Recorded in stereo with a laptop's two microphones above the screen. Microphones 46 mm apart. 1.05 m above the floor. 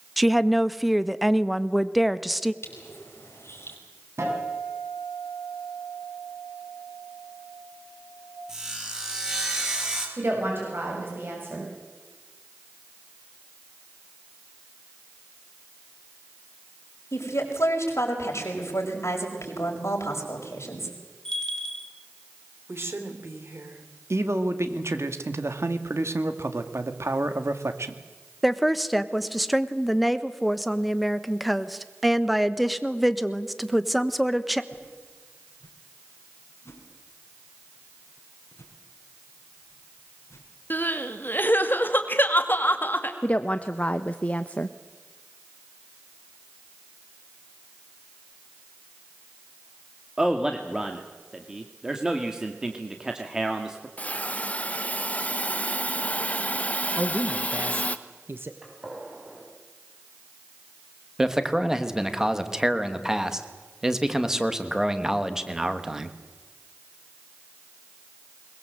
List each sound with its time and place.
0.2 s a woman speaking: centre (ahead or behind), 1.1 m
2.6 s crushing: 65° left (ahead or behind), 5.5 m
4.2 s a guitar: 75° right (ahead or behind), 6 m
8.5 s sawing: 15° right (ahead or behind), 5.5 m
10.2 s a woman speaking: 55° right (ahead or behind), 7.5 m
17.1 s a woman speaking: 85° left, 5.5 m
21.2 s a bell: 15° left (ahead or behind), 3 m
22.7 s a woman speaking: 60° right (ahead or behind), 3 m
24.1 s a man speaking: 75° right (ahead or behind), 1.9 m
28.4 s a woman speaking: centre (ahead or behind), 1.2 m
34.7 s a whoosh: 70° left (ahead or behind), 4.5 m
40.7 s crying: 45° left (ahead or behind), 2.0 m
43.2 s a woman speaking: 30° left (ahead or behind), 0.9 m
50.2 s a man speaking: 15° right (ahead or behind), 2 m
54.0 s a hiss: 30° left (ahead or behind), 0.9 m
57.0 s a man speaking: 50° right (ahead or behind), 1.2 m
58.6 s a gunshot: 30° right (ahead or behind), 8.5 m
61.2 s a man speaking: 10° right (ahead or behind), 1.3 m